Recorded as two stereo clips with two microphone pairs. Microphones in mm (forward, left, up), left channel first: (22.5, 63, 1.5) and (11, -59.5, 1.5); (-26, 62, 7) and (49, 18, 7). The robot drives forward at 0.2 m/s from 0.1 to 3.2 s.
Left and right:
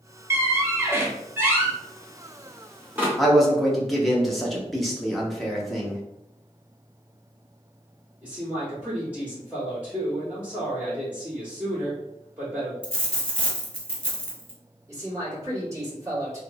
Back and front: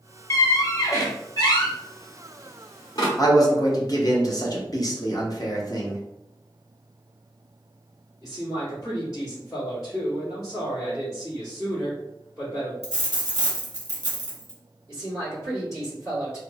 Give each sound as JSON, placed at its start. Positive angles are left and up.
{"t": 0.3, "sound": "a squeak", "azimuth_deg": -165, "distance_m": 0.5}
{"t": 3.2, "sound": "a man speaking", "azimuth_deg": 175, "distance_m": 0.7}
{"t": 8.2, "sound": "a man speaking", "azimuth_deg": -175, "distance_m": 1.9}
{"t": 12.8, "sound": "a dropped coin", "azimuth_deg": -65, "distance_m": 1.0}
{"t": 14.9, "sound": "a man speaking", "azimuth_deg": -160, "distance_m": 1.5}